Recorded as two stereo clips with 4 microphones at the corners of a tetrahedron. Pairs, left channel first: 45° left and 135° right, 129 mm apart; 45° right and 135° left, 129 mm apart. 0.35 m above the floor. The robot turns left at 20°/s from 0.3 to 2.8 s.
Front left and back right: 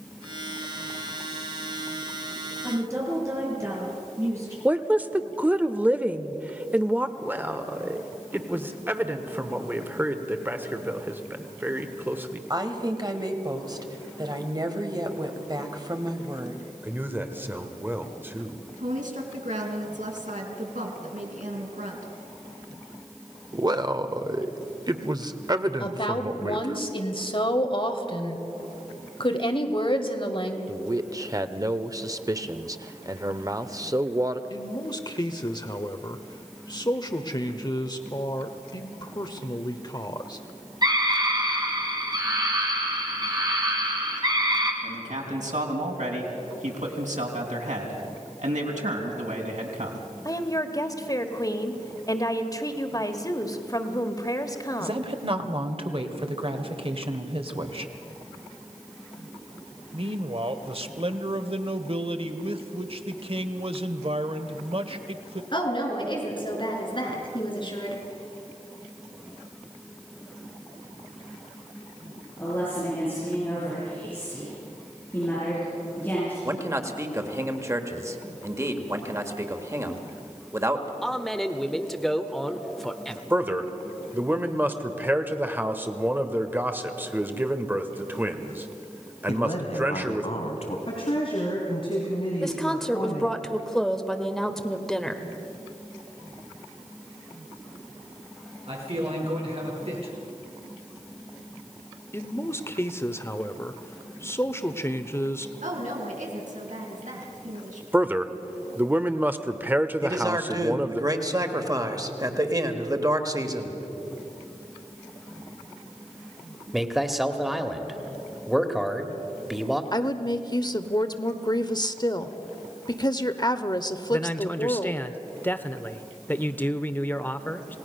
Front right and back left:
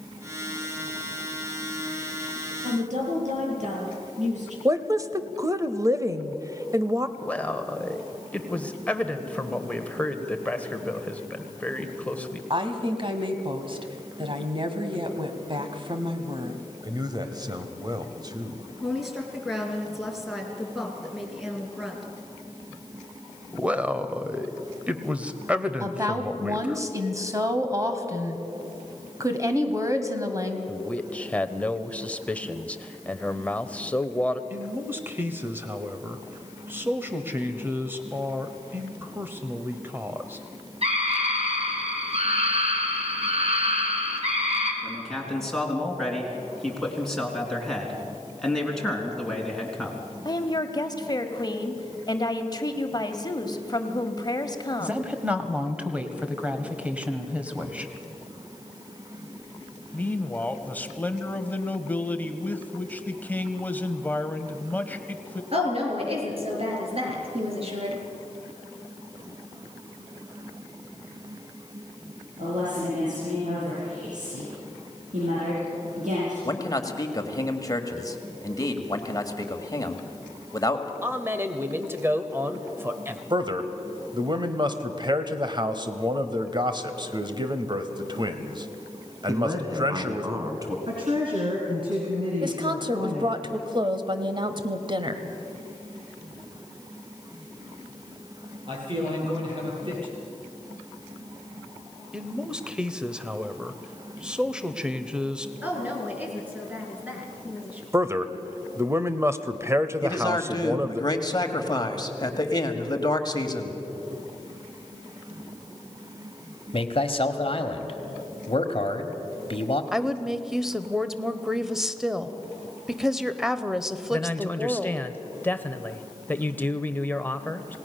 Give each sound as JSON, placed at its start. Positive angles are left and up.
{"t": 2.6, "sound": "a woman speaking", "azimuth_deg": 160, "distance_m": 7.0}
{"t": 4.7, "sound": "a woman speaking", "azimuth_deg": 160, "distance_m": 0.9}
{"t": 7.2, "sound": "a man speaking", "azimuth_deg": -100, "distance_m": 1.4}
{"t": 12.5, "sound": "a woman speaking", "azimuth_deg": 175, "distance_m": 2.0}
{"t": 16.8, "sound": "a man speaking", "azimuth_deg": 160, "distance_m": 1.5}
{"t": 18.7, "sound": "a woman speaking", "azimuth_deg": -135, "distance_m": 4.0}
{"t": 23.5, "sound": "a man speaking", "azimuth_deg": -155, "distance_m": 1.1}
{"t": 25.8, "sound": "a woman speaking", "azimuth_deg": 80, "distance_m": 2.0}
{"t": 30.7, "sound": "a man speaking", "azimuth_deg": -110, "distance_m": 0.9}
{"t": 34.5, "sound": "a man speaking", "azimuth_deg": 75, "distance_m": 1.1}
{"t": 40.8, "sound": "a scream", "azimuth_deg": 170, "distance_m": 4.0}
{"t": 44.8, "sound": "a man speaking", "azimuth_deg": -130, "distance_m": 3.5}
{"t": 50.2, "sound": "a woman speaking", "azimuth_deg": -5, "distance_m": 1.6}
{"t": 54.8, "sound": "a woman speaking", "azimuth_deg": -150, "distance_m": 1.8}
{"t": 59.9, "sound": "a man speaking", "azimuth_deg": -115, "distance_m": 1.3}
{"t": 65.5, "sound": "a woman speaking", "azimuth_deg": 95, "distance_m": 6.0}
{"t": 72.4, "sound": "a woman speaking", "azimuth_deg": 120, "distance_m": 8.0}
{"t": 76.5, "sound": "a man speaking", "azimuth_deg": -80, "distance_m": 1.8}
{"t": 81.0, "sound": "a man speaking", "azimuth_deg": 130, "distance_m": 1.2}
{"t": 83.3, "sound": "a man speaking", "azimuth_deg": 160, "distance_m": 1.3}
{"t": 89.3, "sound": "a man speaking", "azimuth_deg": 75, "distance_m": 2.5}
{"t": 90.9, "sound": "a woman speaking", "azimuth_deg": 90, "distance_m": 3.5}
{"t": 92.4, "sound": "a woman speaking", "azimuth_deg": 130, "distance_m": 1.4}
{"t": 98.7, "sound": "a man speaking", "azimuth_deg": -175, "distance_m": 6.5}
{"t": 102.1, "sound": "a man speaking", "azimuth_deg": 65, "distance_m": 1.0}
{"t": 105.6, "sound": "a woman speaking", "azimuth_deg": -145, "distance_m": 5.0}
{"t": 107.9, "sound": "a man speaking", "azimuth_deg": 165, "distance_m": 0.8}
{"t": 110.0, "sound": "a man speaking", "azimuth_deg": -85, "distance_m": 1.7}
{"t": 116.7, "sound": "a man speaking", "azimuth_deg": -45, "distance_m": 1.5}
{"t": 119.9, "sound": "a woman speaking", "azimuth_deg": 55, "distance_m": 1.0}
{"t": 124.1, "sound": "a man speaking", "azimuth_deg": 0, "distance_m": 0.8}